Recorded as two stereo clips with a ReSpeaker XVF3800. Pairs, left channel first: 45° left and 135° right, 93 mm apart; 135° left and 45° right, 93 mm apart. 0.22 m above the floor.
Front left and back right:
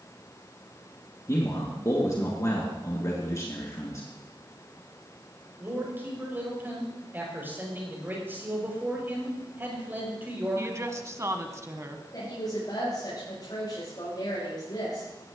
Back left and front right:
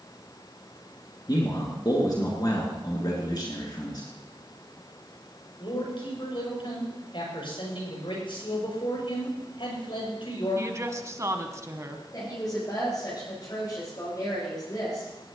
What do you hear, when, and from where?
1.3 s a man speaking: 95° left, 3 m
5.6 s a man speaking: 160° left, 6 m
10.6 s a woman speaking: 90° right, 1.4 m
12.1 s a woman speaking: 90° left, 8.5 m